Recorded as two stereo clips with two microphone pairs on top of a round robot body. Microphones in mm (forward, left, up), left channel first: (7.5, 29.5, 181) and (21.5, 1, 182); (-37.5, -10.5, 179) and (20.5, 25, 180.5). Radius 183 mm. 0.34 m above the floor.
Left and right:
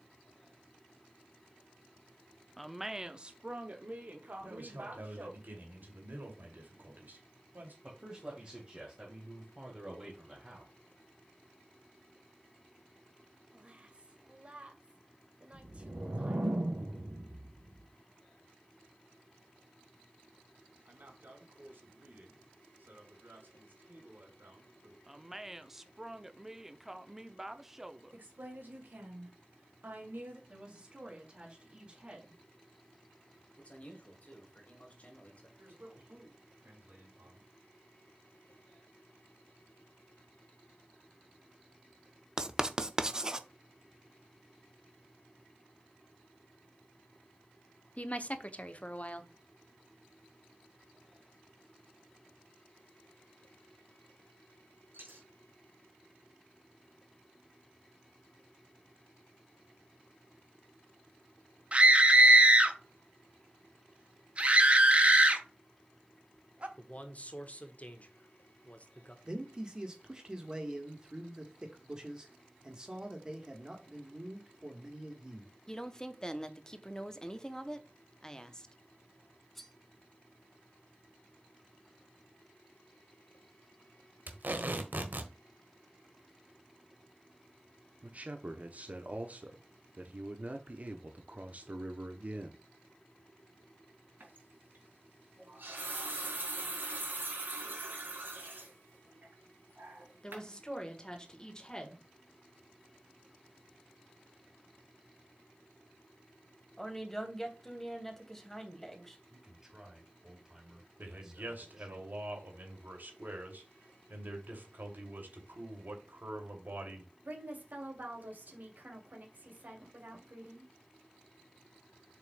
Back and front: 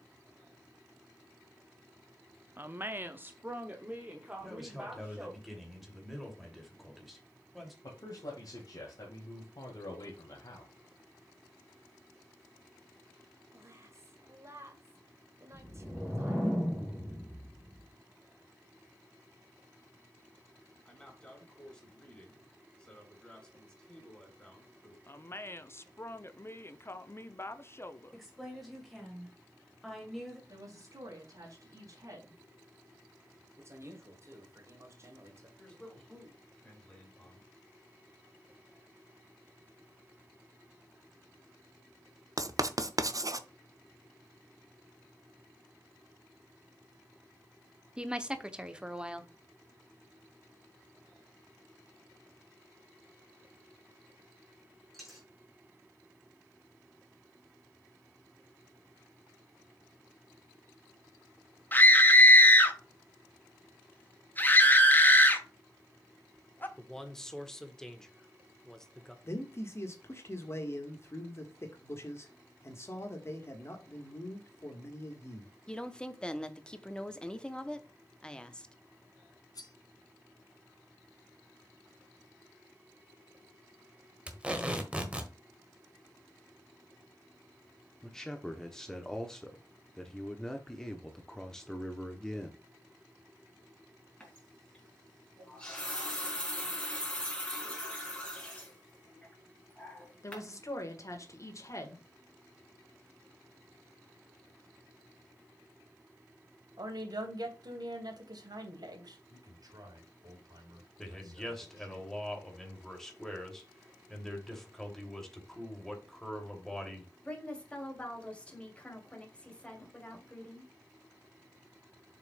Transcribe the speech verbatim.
A man sprung at me and caught me by the shoulder. I was helped out at the beginning into the middle of my difficulties. But first let me suggest that we move farther away from the house. Alas, alas, the night too will I mapped out a course of reading, set up a draftsman's table I found. A man sprung at me and caught me by the shoulder. Explain as you can. I knew that there was a story attached to each head. It's unusual, too, for Demos generally accept there's little clue. Translated on. Be my secretary for a while. One source of danger was the gut. Then Theseus pushed his way in through the thick bushes and saw that they had not been moved for many a year. You don't think, then, that the keeper knows anything of it? I asked. But Shepherd had said also that he would not be able to cross the river again. There was a story attached to each head. Only don't get too near Neticus' hind legs. You can try, old-timer. They had guessed at a law of inverse squares, and their difficulty was to prove what curve a body... Bring this fellow Baldos to me, Colonel Quinix, he said, without breathing.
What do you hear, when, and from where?
2.6 s a woman speaking: 45° left, 0.9 m; by 5.4 s 45° right, 2 m
4.4 s a man speaking: 55° right, 2.5 m
7.8 s a man speaking: 125° right, 2.5 m
13.5 s a woman speaking: 15° right, 2 m
15.5 s a whoosh: 60° right, 3 m
20.9 s a man speaking: 70° right, 5 m
25.1 s a woman speaking: 140° right, 1.0 m
28.1 s a woman speaking: 60° right, 2 m
30.5 s a woman speaking: straight ahead, 3.5 m
33.6 s a man speaking: 80° left, 2.5 m
35.6 s a man speaking: 70° right, 5 m
42.4 s writing: 10° left, 0.9 m
48.0 s a woman speaking: 105° left, 1.2 m
54.9 s a dropped coin: 60° right, 2.5 m
61.7 s a scream: 95° right, 2.0 m
66.8 s a man speaking: 130° left, 1.6 m
69.2 s a man speaking: 120° right, 1.8 m
75.7 s a woman speaking: 155° left, 1.2 m
79.5 s cutlery clinking: 160° right, 1.4 m
84.3 s tape being pulled: 40° right, 1.5 m
88.0 s a man speaking: 70° right, 1.2 m
94.2 s a running tap: 75° right, 4.5 m
100.2 s a woman speaking: straight behind, 1.8 m
106.8 s a woman speaking: 40° left, 2.5 m
109.3 s a man speaking: 10° left, 4.5 m
111.0 s a man speaking: 65° right, 3 m
117.2 s a woman speaking: 75° right, 3 m